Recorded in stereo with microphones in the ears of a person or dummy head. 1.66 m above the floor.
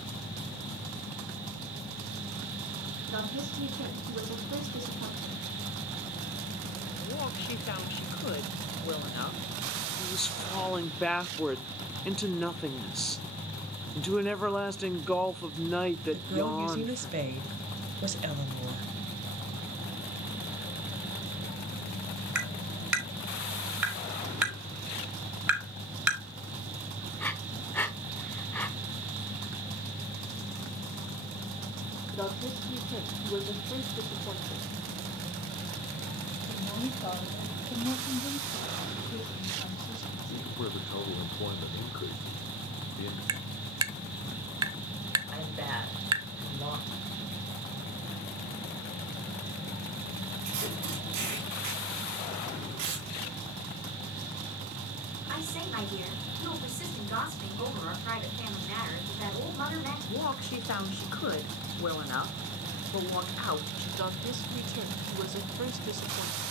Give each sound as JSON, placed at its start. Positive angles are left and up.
{"t": 3.1, "sound": "a woman speaking", "side_deg": -80, "distance_m": 2.5}
{"t": 7.0, "sound": "a woman speaking", "side_deg": 60, "distance_m": 0.6}
{"t": 10.0, "sound": "a woman speaking", "side_deg": 5, "distance_m": 0.6}
{"t": 16.1, "sound": "a woman speaking", "side_deg": -35, "distance_m": 1.3}
{"t": 22.4, "sound": "tapping", "side_deg": -5, "distance_m": 3.0}
{"t": 27.2, "sound": "breathing", "side_deg": 5, "distance_m": 0.7}
{"t": 32.1, "sound": "a woman speaking", "side_deg": 5, "distance_m": 0.6}
{"t": 36.5, "sound": "a woman speaking", "side_deg": 25, "distance_m": 2.5}
{"t": 40.3, "sound": "a man speaking", "side_deg": 70, "distance_m": 0.7}
{"t": 43.3, "sound": "tapping", "side_deg": -20, "distance_m": 0.5}
{"t": 45.3, "sound": "a man speaking", "side_deg": -10, "distance_m": 5.5}
{"t": 50.4, "sound": "tape being pulled", "side_deg": -55, "distance_m": 6.0}
{"t": 55.3, "sound": "a woman speaking", "side_deg": -55, "distance_m": 7.0}
{"t": 60.0, "sound": "a woman speaking", "side_deg": 75, "distance_m": 1.0}
{"t": 63.9, "sound": "a woman speaking", "side_deg": -85, "distance_m": 0.7}